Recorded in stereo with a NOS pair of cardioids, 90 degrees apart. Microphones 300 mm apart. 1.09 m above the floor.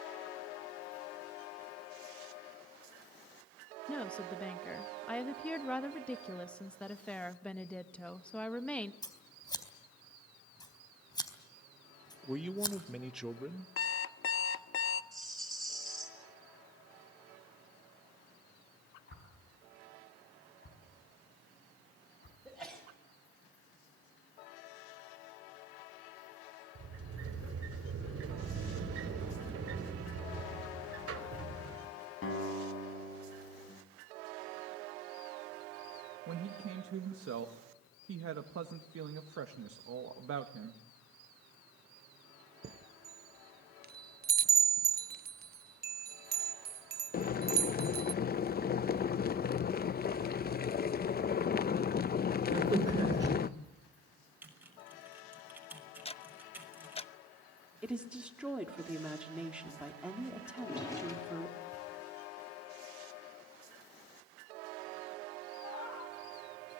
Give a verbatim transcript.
No, said the banker. I have appeared rather ridiculous since that affair of Benedetto, so I remain... Were you one of many children? When he came to himself, he had a pleasant feeling of freshness all about him. It is destroyed for the imagination by any attempt to refer.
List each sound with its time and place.
3.9 s a woman speaking: 5° left, 1.0 m
9.0 s scissors: 15° left, 3.5 m
12.2 s a man speaking: straight ahead, 1.1 m
13.8 s an alarm clock: 50° left, 1.0 m
15.1 s a rattle: straight ahead, 8 m
19.1 s a whoosh: 40° left, 8.5 m
22.4 s a sneeze: straight ahead, 6.5 m
26.8 s a sliding door: 50° right, 3.5 m
32.2 s a guitar: 45° left, 8.5 m
36.3 s a man speaking: 55° right, 1.5 m
42.6 s a chime: 35° right, 0.7 m
47.1 s boiling: 35° left, 0.6 m
52.5 s a crack: 10° right, 7 m
54.4 s typing on a keyboard: 5° right, 5.5 m
56.0 s ticking: 20° left, 0.7 m
57.8 s a woman speaking: 5° right, 3 m
60.6 s a drawer: 10° left, 8.5 m
65.6 s a cat meowing: 70° left, 4.5 m